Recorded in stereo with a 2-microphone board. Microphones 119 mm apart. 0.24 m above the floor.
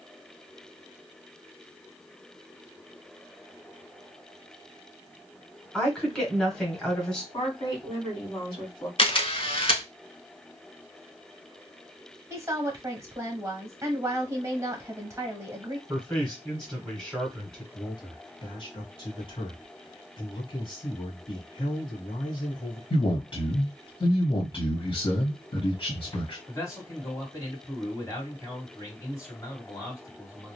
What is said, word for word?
I could get nothing out of a Spark eight Liberty Bonds with four. He saw what Frank's plan was, and while he may not have entirely agreed... Her face instantly sharpened to... Walter dashed up to the turret, and looking seaward, beheld rising over... You won't do, and you won't do, he said, at each inspection. The vessel can go up and into Peru without encountering insurmountable obstacles among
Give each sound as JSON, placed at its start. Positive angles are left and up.
{"t": 5.7, "sound": "a woman speaking", "side_deg": 5, "distance_m": 1.2}
{"t": 7.3, "sound": "a woman speaking", "side_deg": 35, "distance_m": 1.8}
{"t": 9.0, "sound": "a camera shutter", "side_deg": 55, "distance_m": 0.6}
{"t": 12.3, "sound": "a woman speaking", "side_deg": -25, "distance_m": 1.0}
{"t": 15.9, "sound": "a man speaking", "side_deg": 5, "distance_m": 1.0}
{"t": 17.7, "sound": "a man speaking", "side_deg": 40, "distance_m": 1.4}
{"t": 22.9, "sound": "a man speaking", "side_deg": 40, "distance_m": 1.4}
{"t": 26.5, "sound": "a man speaking", "side_deg": 30, "distance_m": 1.7}